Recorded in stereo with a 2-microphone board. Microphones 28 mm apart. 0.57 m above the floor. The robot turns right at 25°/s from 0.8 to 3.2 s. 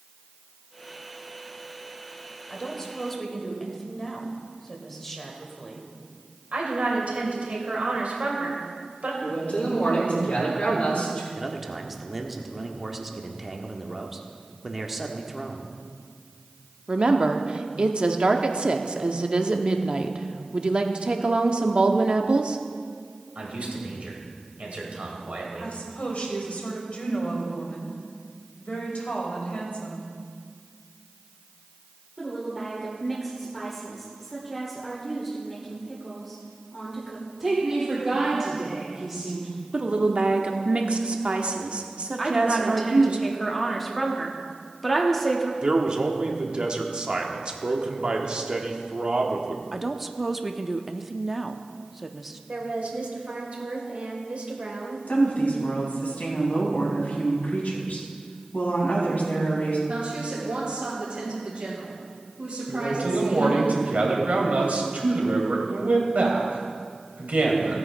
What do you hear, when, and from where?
2.5 s a woman speaking: 30° left (ahead or behind), 2 m; by 5.9 s 15° left (ahead or behind), 2 m
6.5 s a woman speaking: 60° right (ahead or behind), 3 m
9.2 s a man speaking: 60° left (ahead or behind), 5 m
11.3 s a man speaking: 10° right (ahead or behind), 1.0 m
16.9 s a woman speaking: 40° right (ahead or behind), 0.8 m
23.4 s a man speaking: 55° right (ahead or behind), 3 m
25.6 s a woman speaking: 60° left (ahead or behind), 2.5 m
32.2 s a woman speaking: 10° left (ahead or behind), 2 m
37.4 s a woman speaking: 15° right (ahead or behind), 1.7 m
39.7 s a woman speaking: 45° right (ahead or behind), 1.1 m
42.2 s a woman speaking: 10° left (ahead or behind), 1.1 m
45.6 s a man speaking: 35° right (ahead or behind), 1.2 m
49.7 s a woman speaking: 10° right (ahead or behind), 0.6 m
52.5 s a woman speaking: 50° right (ahead or behind), 2 m
55.1 s a woman speaking: 80° left, 3.5 m
59.9 s a woman speaking: 55° right (ahead or behind), 3 m
62.7 s a man speaking: 65° right (ahead or behind), 2.5 m